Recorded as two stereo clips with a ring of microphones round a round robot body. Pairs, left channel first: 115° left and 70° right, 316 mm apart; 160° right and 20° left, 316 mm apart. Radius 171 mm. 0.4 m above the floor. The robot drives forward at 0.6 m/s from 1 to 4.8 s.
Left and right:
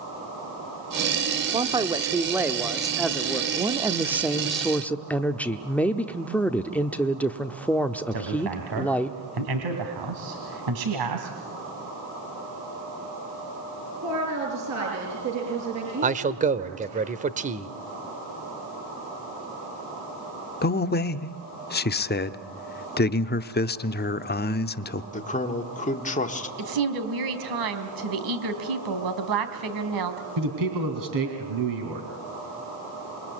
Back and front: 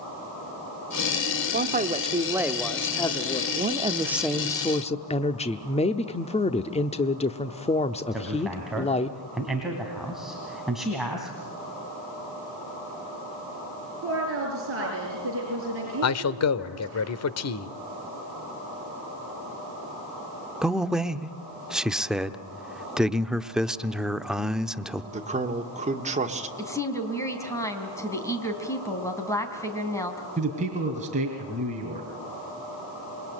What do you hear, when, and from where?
1.5 s a man speaking: 5° right, 1.3 m; by 3.4 s 170° right, 1.2 m
3.5 s a woman speaking: 5° right, 1.0 m; by 9.1 s 170° right, 1.0 m
8.1 s a man speaking: 65° right, 3 m
14.0 s a woman speaking: 25° right, 7 m
16.0 s a man speaking: 130° right, 1.3 m
20.6 s a man speaking: 110° left, 0.9 m
25.1 s a man speaking: 70° left, 1.4 m
26.6 s a woman speaking: 75° right, 3 m
30.4 s a man speaking: 45° right, 3.5 m